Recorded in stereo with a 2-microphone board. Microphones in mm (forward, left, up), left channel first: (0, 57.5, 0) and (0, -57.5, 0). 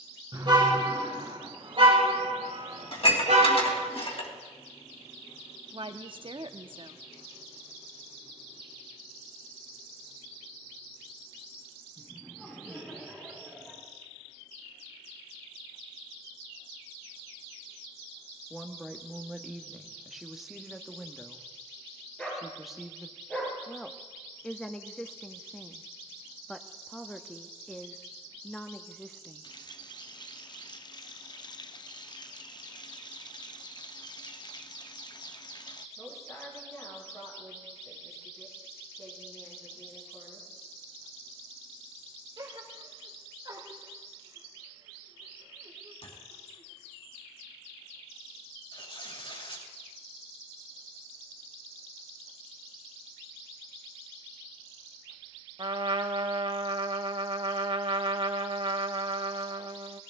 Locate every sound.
0.3 s a car horn: 40° right (ahead or behind), 3 m; by 3.9 s 75° right (ahead or behind), 1.3 m
2.9 s dishes clattering: 60° left (ahead or behind), 2.5 m
5.7 s a woman speaking: 50° right (ahead or behind), 0.7 m
12.0 s laughter: 15° left (ahead or behind), 5 m
18.5 s a woman speaking: centre (ahead or behind), 1.0 m
22.2 s a dog barking: 10° left (ahead or behind), 4.5 m
23.7 s a woman speaking: 5° left (ahead or behind), 0.7 m
29.4 s a running tap: 40° left (ahead or behind), 0.5 m
36.0 s a woman speaking: 25° left (ahead or behind), 5.5 m
42.4 s a gasp: 35° right (ahead or behind), 2.5 m
46.0 s a clink: 60° left (ahead or behind), 3.5 m
48.7 s tearing paper: 50° left (ahead or behind), 3.5 m
55.6 s a trumpet: 50° right (ahead or behind), 0.6 m